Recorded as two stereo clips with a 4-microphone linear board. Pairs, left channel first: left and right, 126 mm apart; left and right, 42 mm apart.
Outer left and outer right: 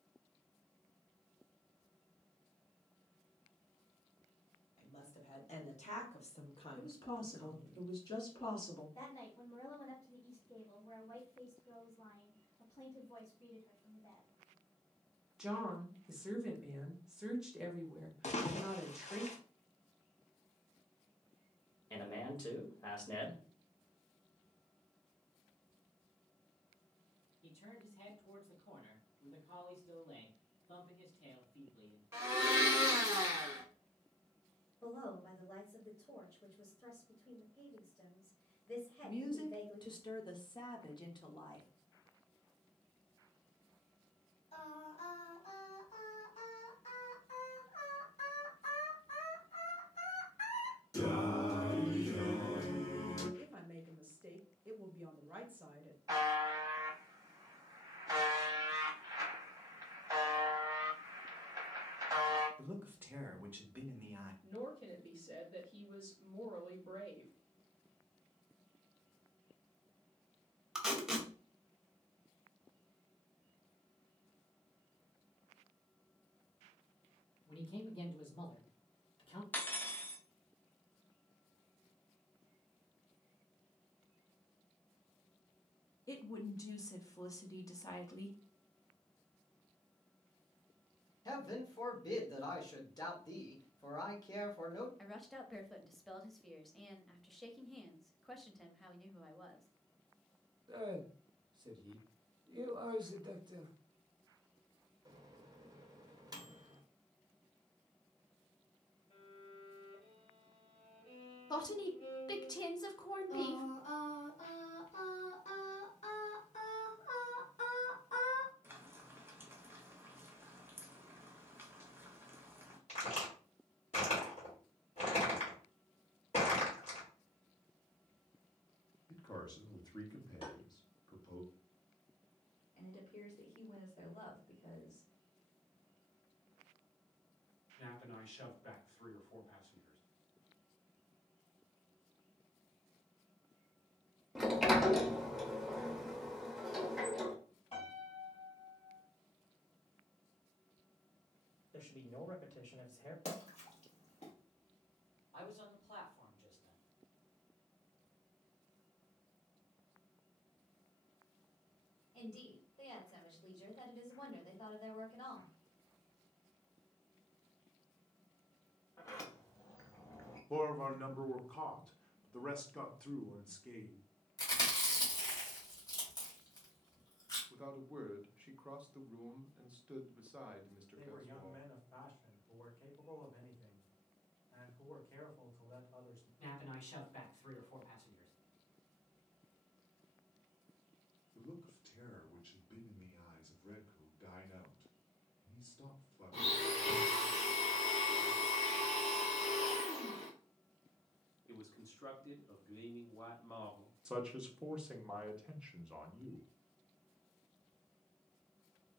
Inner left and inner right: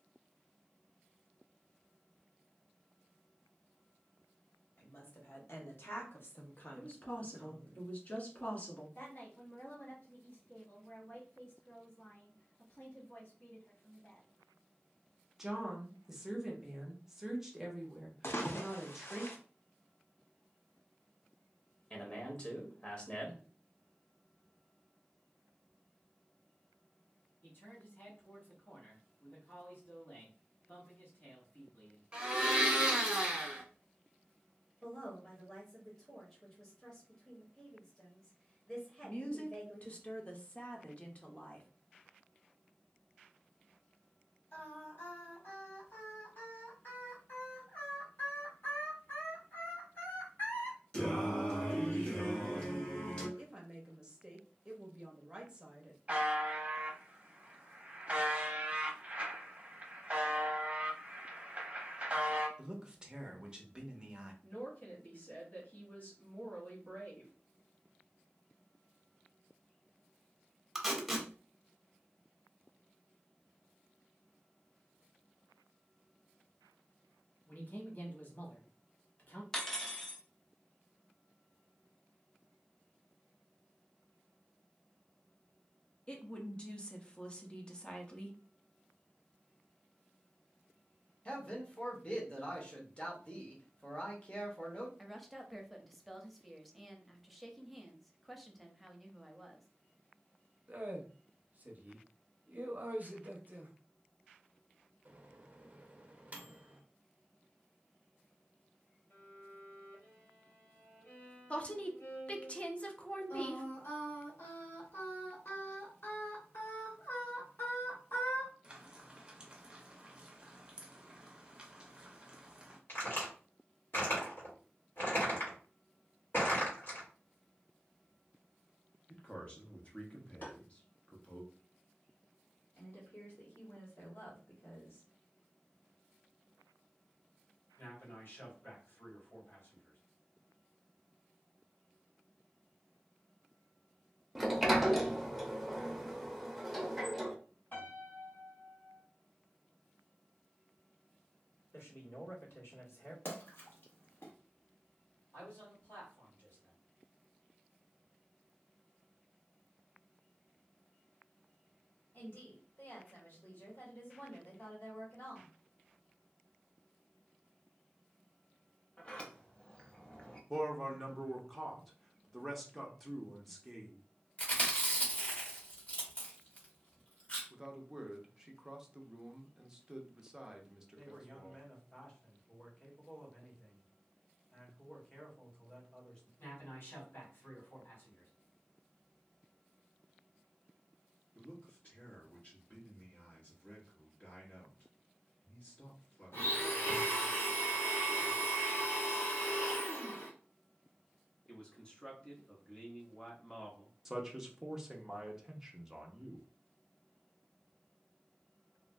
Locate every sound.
4.8 s a woman speaking: 60° left (ahead or behind), 1.3 m; by 7.8 s 15° left (ahead or behind), 1.2 m
6.8 s a woman speaking: 40° left (ahead or behind), 1.6 m
8.9 s a woman speaking: 45° left (ahead or behind), 1.1 m
15.4 s a woman speaking: 5° right (ahead or behind), 0.8 m
18.2 s a splash: 65° left (ahead or behind), 0.5 m
21.9 s a man speaking: 30° left (ahead or behind), 0.9 m
27.4 s a man speaking: 55° left (ahead or behind), 1.4 m
32.1 s a blender: 20° right (ahead or behind), 1.2 m
34.8 s a woman speaking: 20° left (ahead or behind), 1.1 m
39.0 s a woman speaking: 35° left (ahead or behind), 0.6 m
44.5 s singing: 60° left (ahead or behind), 1.9 m
50.9 s singing: 25° left (ahead or behind), 1.0 m
53.4 s a woman speaking: 15° right (ahead or behind), 0.9 m
56.1 s a buzzer: 30° right (ahead or behind), 0.8 m
62.6 s a man speaking: 15° right (ahead or behind), 0.7 m
64.4 s a woman speaking: 40° left (ahead or behind), 1.5 m
70.8 s tape being pulled: 5° right (ahead or behind), 0.7 m
77.5 s a man speaking: 45° left (ahead or behind), 1.1 m
79.5 s cutlery clinking: 15° left (ahead or behind), 0.6 m
86.1 s a woman speaking: 25° left (ahead or behind), 0.6 m
91.2 s a man speaking: 30° left (ahead or behind), 0.9 m
95.0 s a woman speaking: centre (ahead or behind), 0.6 m
100.7 s a man speaking: 35° right (ahead or behind), 0.7 m
105.0 s a microwave: 30° right (ahead or behind), 0.6 m
109.1 s a violin: 55° left (ahead or behind), 1.7 m
111.5 s a woman speaking: 30° left (ahead or behind), 0.6 m
113.3 s singing: 65° left (ahead or behind), 1.2 m
118.6 s frying: 20° right (ahead or behind), 0.7 m
122.9 s a crack: 60° left (ahead or behind), 1.7 m
129.1 s a man speaking: 35° left (ahead or behind), 0.9 m
130.4 s tapping: 45° left (ahead or behind), 1.6 m
132.8 s a woman speaking: 70° left (ahead or behind), 1.4 m
137.8 s a man speaking: 65° left (ahead or behind), 1.6 m
144.3 s a sliding door: centre (ahead or behind), 0.5 m
147.7 s a piano: 55° left (ahead or behind), 2 m
151.7 s a man speaking: 75° left (ahead or behind), 1.4 m
153.2 s a splash: 60° left (ahead or behind), 1.1 m
155.3 s a man speaking: 50° left (ahead or behind), 1.9 m
162.1 s a woman speaking: 55° left (ahead or behind), 1.7 m
169.0 s a sliding door: 25° left (ahead or behind), 0.7 m
170.5 s a man speaking: 5° left (ahead or behind), 0.6 m
174.4 s chewing: 30° left (ahead or behind), 1.2 m
177.5 s a man speaking: 10° right (ahead or behind), 0.6 m
180.9 s a man speaking: 20° left (ahead or behind), 1.2 m
186.4 s a man speaking: 65° left (ahead or behind), 1.9 m
191.3 s a man speaking: 40° left (ahead or behind), 1.4 m
196.3 s a blender: 60° left (ahead or behind), 1.0 m
201.5 s a man speaking: 25° left (ahead or behind), 1.2 m
204.1 s a man speaking: 5° right (ahead or behind), 0.6 m